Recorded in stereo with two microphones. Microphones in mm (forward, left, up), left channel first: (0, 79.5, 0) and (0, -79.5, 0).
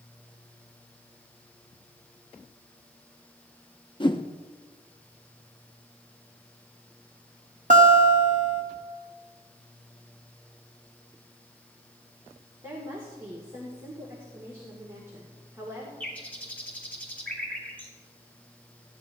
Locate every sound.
4.0 s a whoosh: 30° left (ahead or behind), 0.7 m
7.7 s a guitar: 50° right (ahead or behind), 1.6 m
12.6 s a woman speaking: 20° right (ahead or behind), 2 m
16.0 s a bird: 10° left (ahead or behind), 3 m